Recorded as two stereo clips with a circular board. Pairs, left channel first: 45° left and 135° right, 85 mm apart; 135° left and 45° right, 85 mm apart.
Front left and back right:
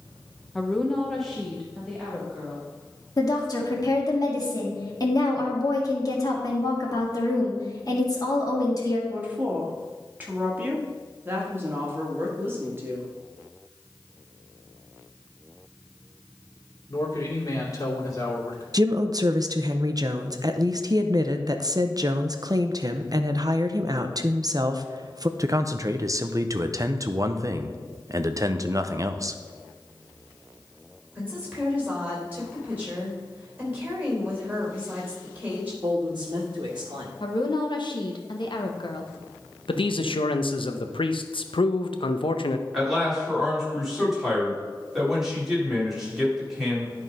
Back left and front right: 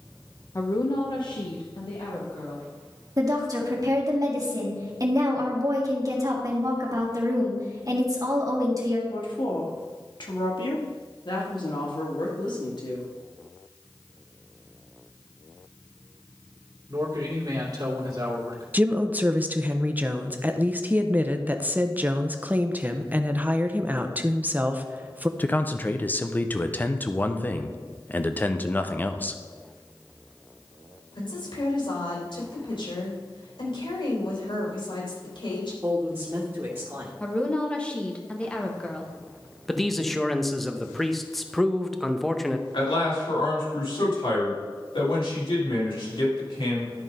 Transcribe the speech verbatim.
Harun al-Rashid and the Arab girl. The doctor prepared the medicine, and now our boy can get up and walk about the room, and it's all owing to your... What for? To rob you? That was an offer worth listening to. Nor could any man tell when his hour would. Jim owed service to Henry Jones. At least he admitted that said Jones claimed him and had hired him out to himself. For to concentrate is simply to attend to one thing, and attend to nothing else. Princess Scheherazade took the pitcher, and carrying with her besides the cage, Baldwin Smith to exclaim, Harun al-Rashid and the Arab girl. But these assurances of the priests proved unfortunate. At last her arms grew so tired that when she did manage to get the can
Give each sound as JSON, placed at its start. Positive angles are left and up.
{"t": 0.6, "sound": "a woman speaking", "azimuth_deg": 130, "distance_m": 0.6}
{"t": 3.2, "sound": "a woman speaking", "azimuth_deg": 5, "distance_m": 2.0}
{"t": 9.1, "sound": "a woman speaking", "azimuth_deg": 155, "distance_m": 2.0}
{"t": 11.2, "sound": "a woman speaking", "azimuth_deg": 165, "distance_m": 2.0}
{"t": 16.9, "sound": "a man speaking", "azimuth_deg": 0, "distance_m": 2.5}
{"t": 18.7, "sound": "a woman speaking", "azimuth_deg": -110, "distance_m": 0.7}
{"t": 25.4, "sound": "a man speaking", "azimuth_deg": -165, "distance_m": 0.6}
{"t": 31.1, "sound": "a woman speaking", "azimuth_deg": 150, "distance_m": 3.5}
{"t": 35.8, "sound": "a woman speaking", "azimuth_deg": -100, "distance_m": 1.3}
{"t": 37.2, "sound": "a woman speaking", "azimuth_deg": 60, "distance_m": 1.2}
{"t": 39.7, "sound": "a man speaking", "azimuth_deg": 50, "distance_m": 0.7}
{"t": 42.7, "sound": "a man speaking", "azimuth_deg": 140, "distance_m": 3.5}